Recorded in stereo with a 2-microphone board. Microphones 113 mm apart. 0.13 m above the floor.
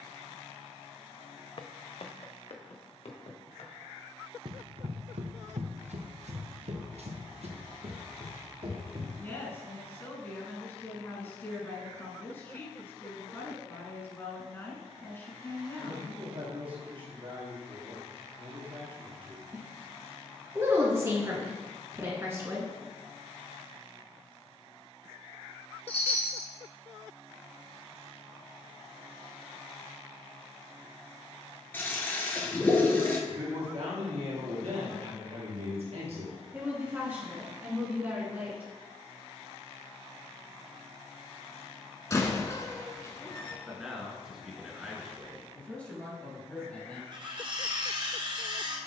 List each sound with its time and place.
1.6 s footsteps: 45° left (ahead or behind), 0.5 m; by 3.7 s 65° left (ahead or behind), 2.5 m
4.5 s running footsteps: 45° right (ahead or behind), 0.8 m; by 9.1 s 50° right (ahead or behind), 2.5 m
9.2 s a woman speaking: 20° left (ahead or behind), 1.1 m
15.8 s a man speaking: 50° right (ahead or behind), 2.5 m
19.5 s a woman speaking: 25° right (ahead or behind), 1.1 m
25.9 s a chime: 55° left (ahead or behind), 1.8 m
31.7 s a toilet flushing: 15° left (ahead or behind), 1.1 m
33.3 s a man speaking: 60° right (ahead or behind), 3 m
36.5 s a woman speaking: 15° right (ahead or behind), 1.5 m
42.1 s a door slam: 25° left (ahead or behind), 0.8 m
43.7 s a man speaking: 5° right (ahead or behind), 1.6 m
45.5 s a man speaking: 15° left (ahead or behind), 2.5 m
47.1 s cutlery clinking: 45° right (ahead or behind), 1.1 m